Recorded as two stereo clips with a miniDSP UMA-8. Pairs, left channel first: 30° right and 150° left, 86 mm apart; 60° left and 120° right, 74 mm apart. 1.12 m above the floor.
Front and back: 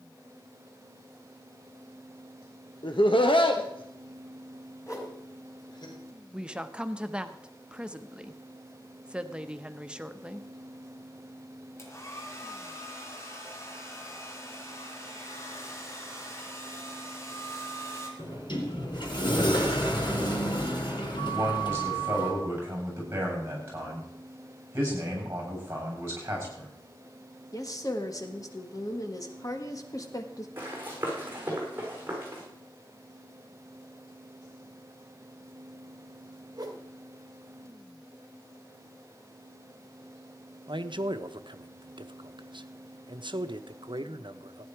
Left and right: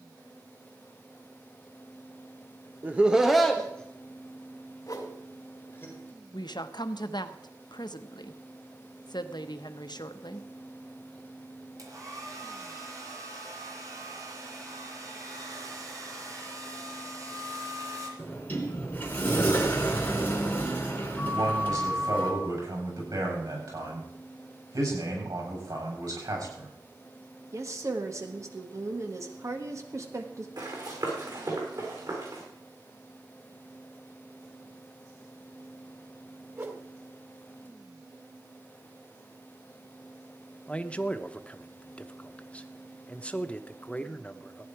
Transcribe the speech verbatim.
We shall come to that presently, said Lady Henry shortly. One was the fellow who had come with the Baron that time. His name, Otto found, was Casper. Yes, sir, said Mister Bloom in his heartiest perspective. I enjoyed overcoming the difficulties, and so did the greater number of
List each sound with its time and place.
2.8 s laughter: 55° right, 0.8 m; by 5.9 s straight ahead, 3 m
4.9 s a whoosh: 20° left, 3 m
6.3 s a woman speaking: 70° left, 0.9 m
11.8 s a hair dryer: 85° right, 2.5 m
18.2 s a sliding door: 10° right, 3.5 m
21.3 s a man speaking: 145° right, 8.5 m
27.5 s a woman speaking: 75° right, 1.6 m
30.6 s running footsteps: 145° right, 5 m; by 32.4 s 140° right, 6 m
36.6 s a whoosh: 170° right, 1.8 m
40.7 s a man speaking: 130° left, 0.8 m